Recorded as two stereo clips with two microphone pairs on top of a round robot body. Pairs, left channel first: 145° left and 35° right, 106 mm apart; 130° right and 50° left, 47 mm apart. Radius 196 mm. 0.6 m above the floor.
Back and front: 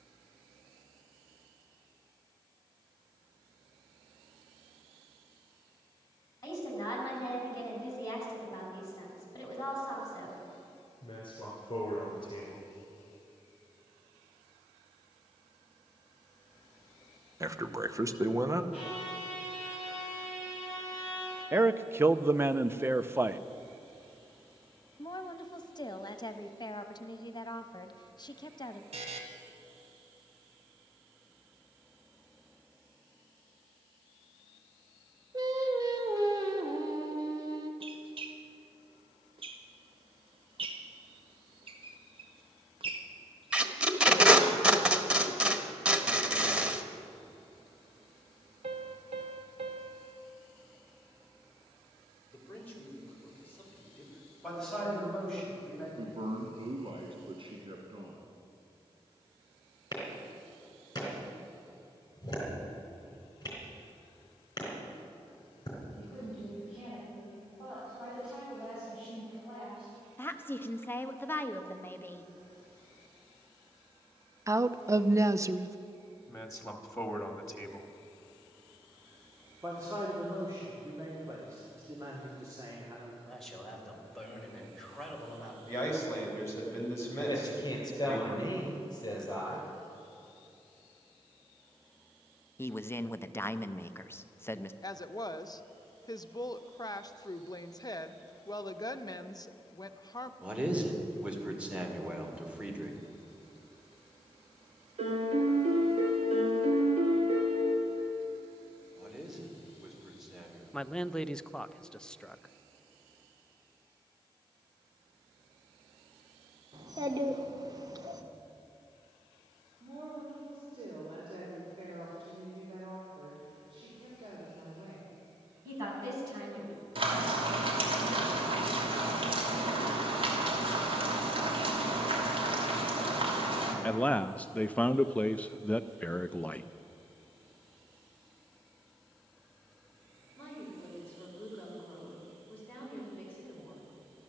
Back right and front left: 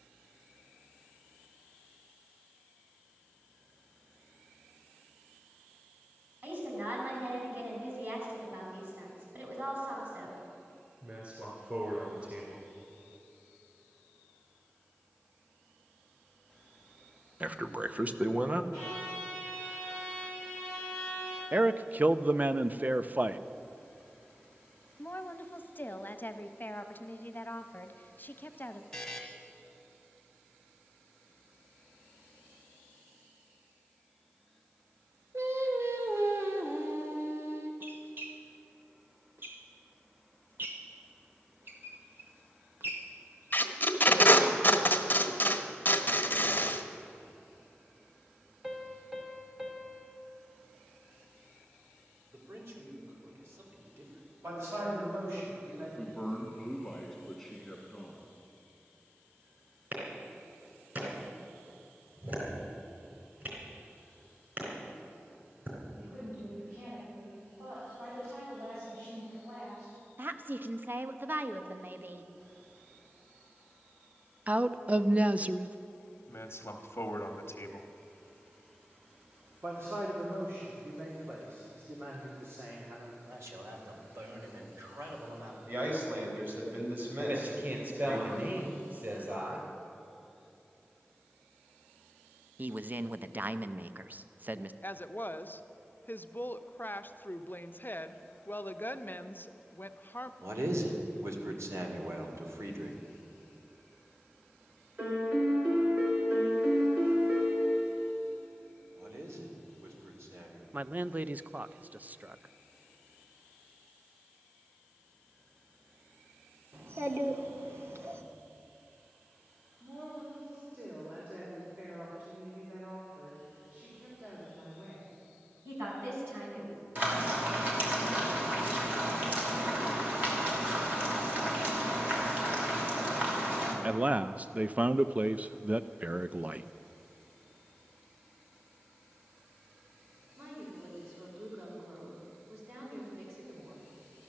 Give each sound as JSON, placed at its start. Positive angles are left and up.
{"t": 6.4, "sound": "a woman speaking", "azimuth_deg": 90, "distance_m": 5.0}
{"t": 11.0, "sound": "a man speaking", "azimuth_deg": 105, "distance_m": 2.5}
{"t": 17.4, "sound": "a man speaking", "azimuth_deg": 10, "distance_m": 1.0}
{"t": 18.7, "sound": "a violin", "azimuth_deg": 50, "distance_m": 6.5}
{"t": 21.5, "sound": "a man speaking", "azimuth_deg": 20, "distance_m": 0.7}
{"t": 25.0, "sound": "a woman speaking", "azimuth_deg": -170, "distance_m": 1.1}
{"t": 28.9, "sound": "a buzzer", "azimuth_deg": -50, "distance_m": 1.4}
{"t": 35.3, "sound": "singing", "azimuth_deg": 20, "distance_m": 1.5}
{"t": 37.8, "sound": "a squeak", "azimuth_deg": 0, "distance_m": 1.0}
{"t": 43.5, "sound": "tape being pulled", "azimuth_deg": -105, "distance_m": 1.5}
{"t": 48.6, "sound": "a piano", "azimuth_deg": -30, "distance_m": 1.5}
{"t": 52.3, "sound": "a man speaking", "azimuth_deg": 75, "distance_m": 4.0}
{"t": 54.4, "sound": "a man speaking", "azimuth_deg": 65, "distance_m": 6.0}
{"t": 56.0, "sound": "a man speaking", "azimuth_deg": -40, "distance_m": 2.0}
{"t": 59.9, "sound": "a clap", "azimuth_deg": 95, "distance_m": 4.0}
{"t": 66.0, "sound": "a woman speaking", "azimuth_deg": 45, "distance_m": 5.5}
{"t": 70.2, "sound": "a woman speaking", "azimuth_deg": 80, "distance_m": 1.1}
{"t": 74.5, "sound": "a woman speaking", "azimuth_deg": 5, "distance_m": 0.7}
{"t": 76.3, "sound": "a man speaking", "azimuth_deg": -145, "distance_m": 1.3}
{"t": 79.6, "sound": "a man speaking", "azimuth_deg": 25, "distance_m": 2.5}
{"t": 83.2, "sound": "a man speaking", "azimuth_deg": 60, "distance_m": 3.5}
{"t": 85.7, "sound": "a man speaking", "azimuth_deg": 85, "distance_m": 4.5}
{"t": 87.2, "sound": "a man speaking", "azimuth_deg": 100, "distance_m": 4.0}
{"t": 92.6, "sound": "a man speaking", "azimuth_deg": 85, "distance_m": 0.7}
{"t": 94.8, "sound": "a woman speaking", "azimuth_deg": -165, "distance_m": 0.9}
{"t": 100.4, "sound": "a man speaking", "azimuth_deg": 45, "distance_m": 2.0}
{"t": 105.0, "sound": "a piano", "azimuth_deg": -5, "distance_m": 2.5}
{"t": 109.0, "sound": "a man speaking", "azimuth_deg": 55, "distance_m": 3.0}
{"t": 110.7, "sound": "a man speaking", "azimuth_deg": 65, "distance_m": 0.6}
{"t": 116.7, "sound": "a child speaking", "azimuth_deg": 20, "distance_m": 1.6}
{"t": 119.8, "sound": "a woman speaking", "azimuth_deg": 0, "distance_m": 3.5}
{"t": 125.7, "sound": "a woman speaking", "azimuth_deg": 25, "distance_m": 5.5}
{"t": 127.0, "sound": "frying", "azimuth_deg": 0, "distance_m": 3.0}
{"t": 133.8, "sound": "a man speaking", "azimuth_deg": 75, "distance_m": 0.6}
{"t": 140.4, "sound": "a woman speaking", "azimuth_deg": 75, "distance_m": 3.5}